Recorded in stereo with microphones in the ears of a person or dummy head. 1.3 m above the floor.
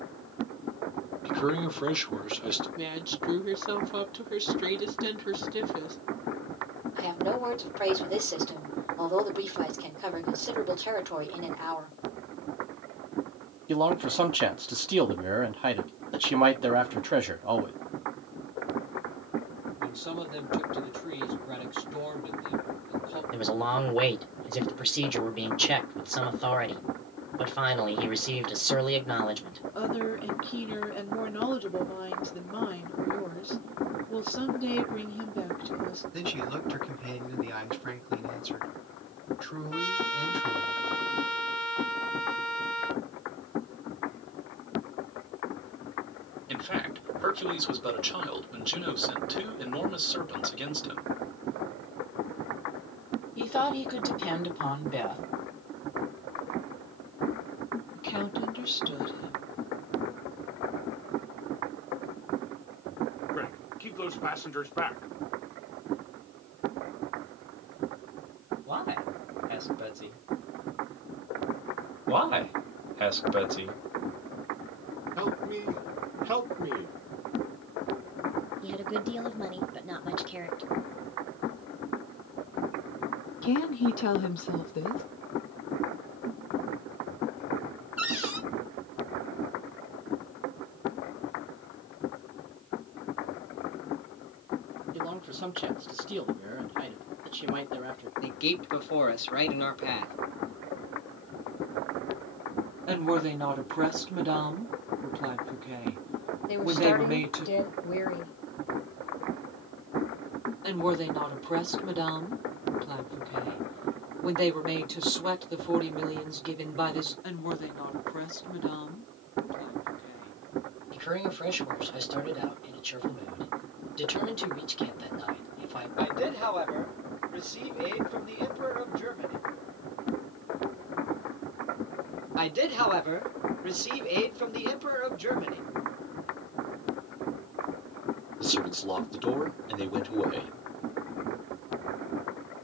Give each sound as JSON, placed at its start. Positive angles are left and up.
{"t": 1.2, "sound": "a man speaking", "side_deg": -5, "distance_m": 0.6}
{"t": 2.8, "sound": "a woman speaking", "side_deg": -20, "distance_m": 0.5}
{"t": 7.0, "sound": "a woman speaking", "side_deg": -15, "distance_m": 2.5}
{"t": 13.7, "sound": "a man speaking", "side_deg": -20, "distance_m": 0.7}
{"t": 19.8, "sound": "a man speaking", "side_deg": -20, "distance_m": 2.0}
{"t": 23.3, "sound": "a man speaking", "side_deg": -5, "distance_m": 1.7}
{"t": 29.8, "sound": "a woman speaking", "side_deg": 10, "distance_m": 1.0}
{"t": 36.1, "sound": "a man speaking", "side_deg": -5, "distance_m": 3.0}
{"t": 39.7, "sound": "a trumpet", "side_deg": 5, "distance_m": 0.6}
{"t": 46.5, "sound": "a man speaking", "side_deg": -5, "distance_m": 2.5}
{"t": 53.4, "sound": "a woman speaking", "side_deg": 5, "distance_m": 1.6}
{"t": 58.0, "sound": "a woman speaking", "side_deg": 20, "distance_m": 1.5}
{"t": 63.3, "sound": "a man speaking", "side_deg": 15, "distance_m": 0.6}
{"t": 68.7, "sound": "a man speaking", "side_deg": -20, "distance_m": 2.5}
{"t": 72.1, "sound": "a man speaking", "side_deg": -30, "distance_m": 1.5}
{"t": 75.2, "sound": "a man speaking", "side_deg": -15, "distance_m": 1.0}
{"t": 78.6, "sound": "a woman speaking", "side_deg": -5, "distance_m": 0.7}
{"t": 83.4, "sound": "a woman speaking", "side_deg": 70, "distance_m": 0.5}
{"t": 88.0, "sound": "a cupboard door", "side_deg": -5, "distance_m": 0.7}
{"t": 94.9, "sound": "a man speaking", "side_deg": -40, "distance_m": 2.5}
{"t": 98.2, "sound": "a man speaking", "side_deg": 65, "distance_m": 1.0}
{"t": 102.9, "sound": "a woman speaking", "side_deg": -25, "distance_m": 0.7}
{"t": 106.5, "sound": "a woman speaking", "side_deg": 65, "distance_m": 0.9}
{"t": 110.6, "sound": "a woman speaking", "side_deg": -25, "distance_m": 1.9}
{"t": 117.2, "sound": "a woman speaking", "side_deg": 60, "distance_m": 0.7}
{"t": 120.9, "sound": "a man speaking", "side_deg": -5, "distance_m": 2.5}
{"t": 126.0, "sound": "a man speaking", "side_deg": -35, "distance_m": 2.5}
{"t": 132.4, "sound": "a man speaking", "side_deg": -40, "distance_m": 1.0}
{"t": 138.4, "sound": "a man speaking", "side_deg": 0, "distance_m": 1.3}